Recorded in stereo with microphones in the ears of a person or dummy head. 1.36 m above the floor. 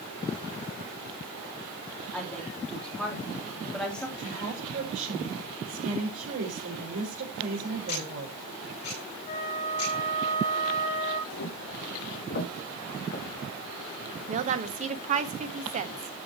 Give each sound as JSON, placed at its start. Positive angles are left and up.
{"t": 2.1, "sound": "a woman speaking", "side_deg": 5, "distance_m": 3.5}
{"t": 4.2, "sound": "a woman speaking", "side_deg": -65, "distance_m": 4.0}
{"t": 7.9, "sound": "ticking", "side_deg": 50, "distance_m": 7.0}
{"t": 9.3, "sound": "a flute", "side_deg": 45, "distance_m": 5.0}
{"t": 11.3, "sound": "footsteps", "side_deg": 65, "distance_m": 4.0}
{"t": 14.3, "sound": "a woman speaking", "side_deg": -40, "distance_m": 1.5}